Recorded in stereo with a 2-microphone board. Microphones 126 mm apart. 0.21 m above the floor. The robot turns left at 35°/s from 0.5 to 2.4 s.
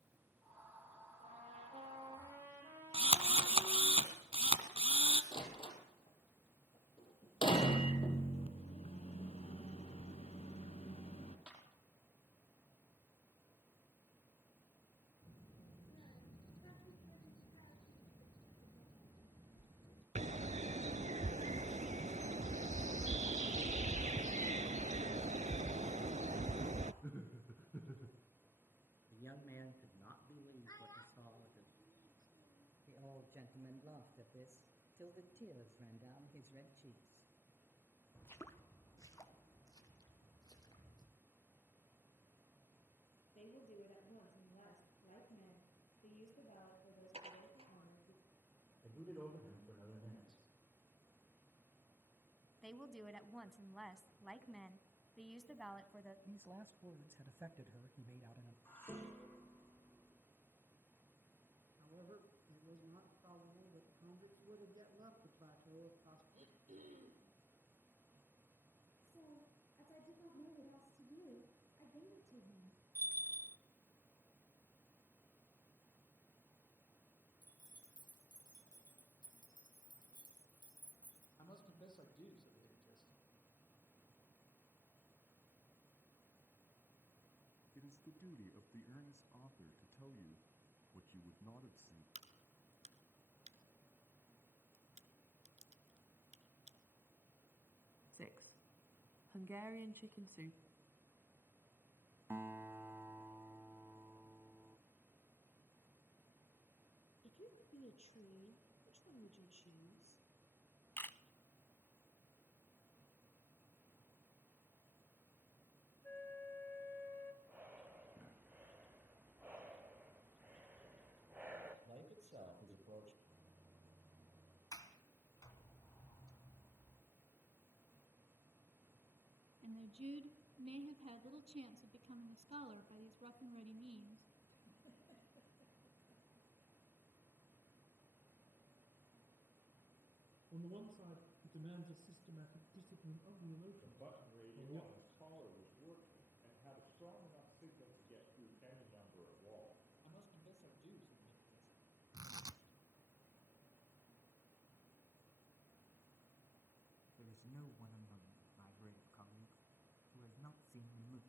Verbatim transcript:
Gentleman laughed at this, till the tears ran down his red cheeks. They will do it at once and last, like men. They used the ballot for those who were to honor. They hooted over him for another minute. They will do it at once unless, like men, they used the ballot for the... These last words had affected her. He made out an... However, it was not probable that the convicts would have yet left the plateau if possible. So, as I did not know what else to do, I gave it to him. I must confess I do, said the dentist. It is the duty of the earnest author to tell you what you would not have seen. Six. Hungarian chicken soup. If you could be a tree, which one would you choose? Life itself is approaching. And though Jude may have had little chance of becoming a scholar by these rough and ready means, on the one side, it demands a systematic discipline of the Eloka. But radio on the collar was working and had a strong enough signal to get through any number of walls. I must confess I do something like this. There is no one among my brave colleagues who has not seen the movie.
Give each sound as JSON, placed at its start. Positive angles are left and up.
{"t": 1.2, "sound": "a trumpet", "azimuth_deg": -115, "distance_m": 6.5}
{"t": 2.9, "sound": "a drill", "side_deg": -50, "distance_m": 2.0}
{"t": 5.3, "sound": "a door slam", "side_deg": 45, "distance_m": 4.0}
{"t": 7.5, "sound": "a microwave", "side_deg": 55, "distance_m": 2.5}
{"t": 11.5, "sound": "a clap", "side_deg": -5, "distance_m": 6.5}
{"t": 15.2, "sound": "a child speaking", "side_deg": 40, "distance_m": 2.5}
{"t": 20.1, "sound": "a bird", "side_deg": -75, "distance_m": 0.8}
{"t": 27.0, "sound": "laughter", "side_deg": 15, "distance_m": 2.5}
{"t": 29.1, "sound": "a man speaking", "side_deg": 20, "distance_m": 3.0}
{"t": 30.7, "sound": "a child speaking", "side_deg": 25, "distance_m": 1.9}
{"t": 32.9, "sound": "a man speaking", "side_deg": -20, "distance_m": 3.5}
{"t": 38.1, "sound": "footsteps", "side_deg": 15, "distance_m": 1.6}
{"t": 43.4, "sound": "a woman speaking", "side_deg": 75, "distance_m": 5.0}
{"t": 47.1, "sound": "dishes clattering", "side_deg": -50, "distance_m": 3.0}
{"t": 48.8, "sound": "a man speaking", "side_deg": -5, "distance_m": 7.5}
{"t": 52.6, "sound": "a woman speaking", "side_deg": 0, "distance_m": 1.5}
{"t": 56.2, "sound": "a man speaking", "side_deg": -20, "distance_m": 1.1}
{"t": 58.6, "sound": "dishes clattering", "side_deg": 20, "distance_m": 6.5}
{"t": 61.8, "sound": "a man speaking", "side_deg": -35, "distance_m": 3.5}
{"t": 66.3, "sound": "throat clearing", "side_deg": -75, "distance_m": 4.5}
{"t": 69.0, "sound": "a woman speaking", "side_deg": 25, "distance_m": 4.5}
{"t": 73.0, "sound": "a bell", "side_deg": 15, "distance_m": 0.6}
{"t": 77.4, "sound": "keys jangling", "side_deg": 35, "distance_m": 5.0}
{"t": 81.4, "sound": "a man speaking", "side_deg": 40, "distance_m": 6.5}
{"t": 87.8, "sound": "a man speaking", "side_deg": 20, "distance_m": 1.3}
{"t": 92.2, "sound": "a crack", "side_deg": -65, "distance_m": 1.4}
{"t": 98.1, "sound": "a woman speaking", "side_deg": -15, "distance_m": 1.3}
{"t": 102.3, "sound": "a guitar", "side_deg": -20, "distance_m": 0.9}
{"t": 107.2, "sound": "a woman speaking", "side_deg": 55, "distance_m": 3.0}
{"t": 111.0, "sound": "a camera shutter", "side_deg": 15, "distance_m": 0.7}
{"t": 116.0, "sound": "a flute", "side_deg": 15, "distance_m": 2.5}
{"t": 117.4, "sound": "breathing", "side_deg": -15, "distance_m": 3.0}
{"t": 121.8, "sound": "a man speaking", "side_deg": -60, "distance_m": 4.0}
{"t": 123.3, "sound": "a microwave", "side_deg": -15, "distance_m": 7.5}
{"t": 124.7, "sound": "a sliding door", "side_deg": 30, "distance_m": 1.8}
{"t": 129.6, "sound": "a woman speaking", "side_deg": -60, "distance_m": 1.9}
{"t": 134.5, "sound": "a giggle", "side_deg": 25, "distance_m": 6.0}
{"t": 140.5, "sound": "a man speaking", "side_deg": -35, "distance_m": 3.5}
{"t": 143.8, "sound": "a man speaking", "side_deg": 10, "distance_m": 4.5}
{"t": 150.0, "sound": "a man speaking", "side_deg": 60, "distance_m": 6.5}
{"t": 152.1, "sound": "tearing paper", "side_deg": -30, "distance_m": 0.5}
{"t": 157.2, "sound": "a man speaking", "side_deg": 25, "distance_m": 2.0}